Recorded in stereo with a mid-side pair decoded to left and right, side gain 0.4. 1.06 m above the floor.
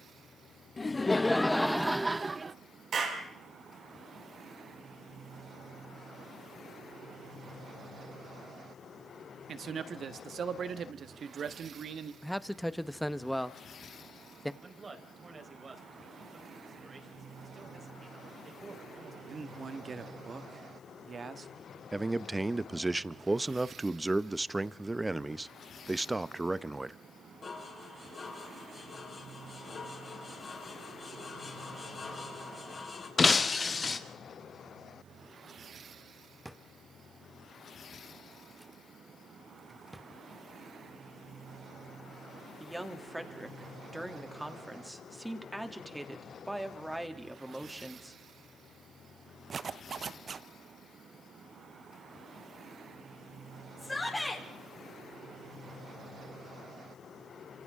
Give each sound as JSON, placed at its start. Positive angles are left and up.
{"t": 0.8, "sound": "laughter", "azimuth_deg": 30, "distance_m": 1.0}
{"t": 2.9, "sound": "a clap", "azimuth_deg": -60, "distance_m": 6.0}
{"t": 9.5, "sound": "a man speaking", "azimuth_deg": -60, "distance_m": 1.4}
{"t": 12.2, "sound": "a man speaking", "azimuth_deg": 0, "distance_m": 1.0}
{"t": 14.6, "sound": "a man speaking", "azimuth_deg": -40, "distance_m": 4.5}
{"t": 19.3, "sound": "a man speaking", "azimuth_deg": -45, "distance_m": 1.8}
{"t": 21.9, "sound": "a man speaking", "azimuth_deg": -20, "distance_m": 0.8}
{"t": 27.4, "sound": "dishes clattering", "azimuth_deg": 40, "distance_m": 5.5}
{"t": 33.2, "sound": "breaking glass", "azimuth_deg": 35, "distance_m": 1.5}
{"t": 36.5, "sound": "a drawer", "azimuth_deg": -10, "distance_m": 1.7}
{"t": 42.6, "sound": "a woman speaking", "azimuth_deg": -10, "distance_m": 2.5}
{"t": 49.5, "sound": "a zipper", "azimuth_deg": -50, "distance_m": 0.6}
{"t": 53.8, "sound": "a shout", "azimuth_deg": 20, "distance_m": 3.5}